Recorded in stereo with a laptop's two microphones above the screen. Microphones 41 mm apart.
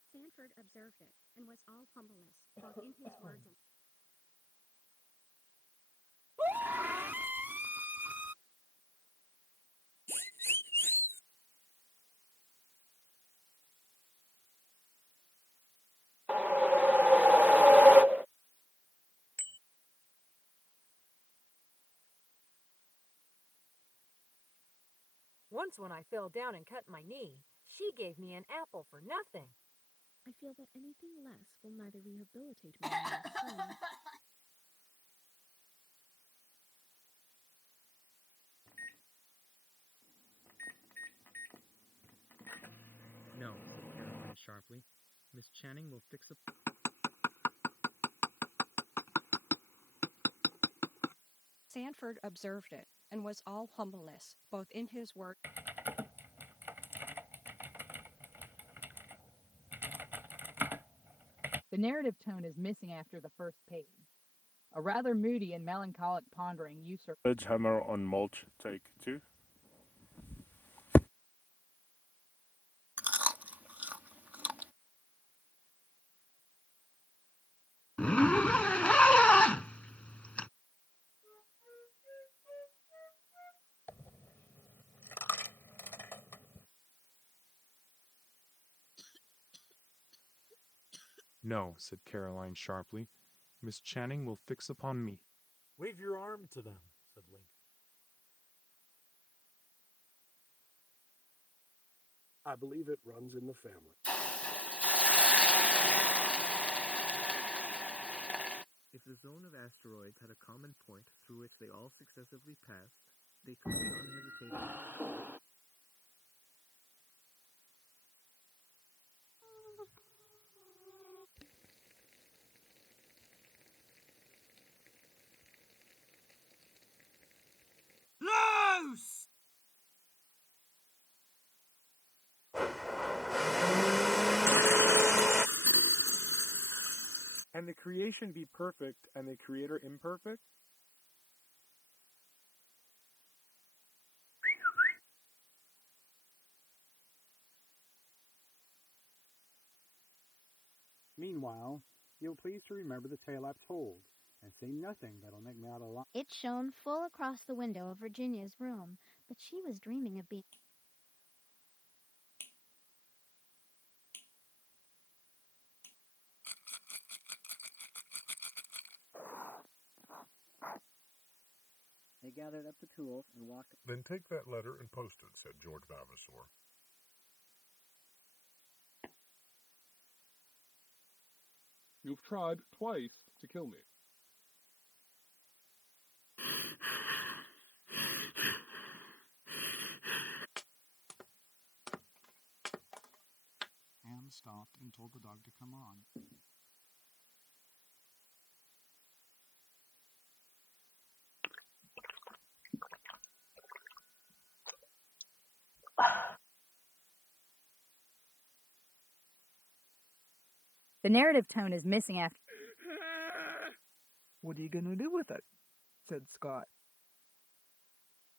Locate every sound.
0.1 s a woman speaking: 70° left (ahead or behind); by 3.6 s 80° left
2.6 s a cough: 50° left (ahead or behind)
6.4 s a scream: 60° right (ahead or behind)
10.1 s a siren: 70° left (ahead or behind); by 11.2 s 75° left (ahead or behind)
16.3 s a whoosh: 35° right (ahead or behind)
19.4 s a bicycle bell: 75° left (ahead or behind)
25.5 s a woman speaking: 65° right (ahead or behind)
30.2 s a woman speaking: 5° left (ahead or behind)
32.8 s a cough: centre (ahead or behind)
38.7 s a microwave: 50° left (ahead or behind)
43.3 s a man speaking: 25° left (ahead or behind)
46.5 s hammering: 85° left
51.7 s a woman speaking: 10° right (ahead or behind)
55.4 s typing on a keyboard: 55° right (ahead or behind)
61.7 s a woman speaking: 35° right (ahead or behind)
67.2 s hammering: 50° left (ahead or behind)
73.0 s chewing: 40° right (ahead or behind)
78.0 s a zipper: 30° left (ahead or behind)
81.2 s a flute: 55° left (ahead or behind)
83.9 s a dropped coin: 65° left (ahead or behind)
89.0 s a cough: 10° left (ahead or behind)
91.4 s a man speaking: 10° left (ahead or behind)
95.8 s a man speaking: 80° left
102.5 s a man speaking: 55° right (ahead or behind)
104.0 s a hiss: 30° left (ahead or behind)
108.9 s a man speaking: 80° left
113.7 s a squeak: 40° right (ahead or behind)
119.4 s laughter: 35° left (ahead or behind)
121.4 s boiling: centre (ahead or behind)
128.2 s a shout: 10° right (ahead or behind)
132.5 s a blender: 10° left (ahead or behind)
134.5 s dishes clattering: 80° left
137.5 s a man speaking: 70° left (ahead or behind)
144.4 s a bird: 55° left (ahead or behind)
151.2 s a man speaking: 80° left
156.1 s a woman speaking: 20° right (ahead or behind)
160.5 s a clap: 60° left (ahead or behind)
166.4 s a rattle: 60° left (ahead or behind)
169.1 s writing: 40° left (ahead or behind)
172.2 s a man speaking: 70° left (ahead or behind)
173.8 s a man speaking: 80° left
179.0 s tapping: 30° right (ahead or behind)
182.0 s a man speaking: 40° left (ahead or behind)
186.4 s breathing: 40° left (ahead or behind)
190.6 s chopping: 15° left (ahead or behind)
194.0 s a man speaking: 10° left (ahead or behind)
196.2 s a thud: 80° left
201.4 s a gasp: 45° left (ahead or behind)
211.0 s a woman speaking: 60° right (ahead or behind)
212.5 s a gasp: 40° right (ahead or behind)
214.4 s a woman speaking: 45° right (ahead or behind)